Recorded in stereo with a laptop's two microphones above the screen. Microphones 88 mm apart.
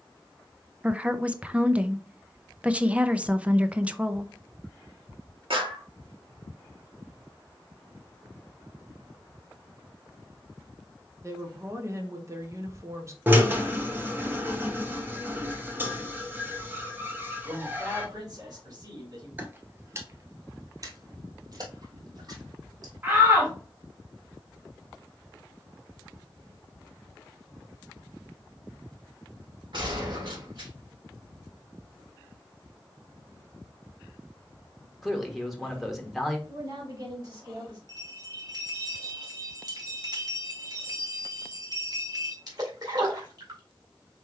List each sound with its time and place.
0.8 s a woman speaking: 15° right (ahead or behind), 0.5 m
5.5 s a clap: 80° right, 1.3 m
11.2 s a woman speaking: 35° right (ahead or behind), 1.2 m
13.3 s a drill: 20° right (ahead or behind), 1.2 m
17.4 s a man speaking: 50° right (ahead or behind), 2.5 m
19.4 s footsteps: 20° right (ahead or behind), 0.9 m; by 22.9 s 50° right (ahead or behind), 2.5 m
23.0 s a shout: 25° right (ahead or behind), 1.6 m
29.7 s a gunshot: 65° right (ahead or behind), 3 m
35.0 s a man speaking: centre (ahead or behind), 1.5 m
36.5 s a woman speaking: 55° right (ahead or behind), 2.5 m
37.9 s a bell: 50° right (ahead or behind), 1.1 m
42.5 s a splash: 50° right (ahead or behind), 2.0 m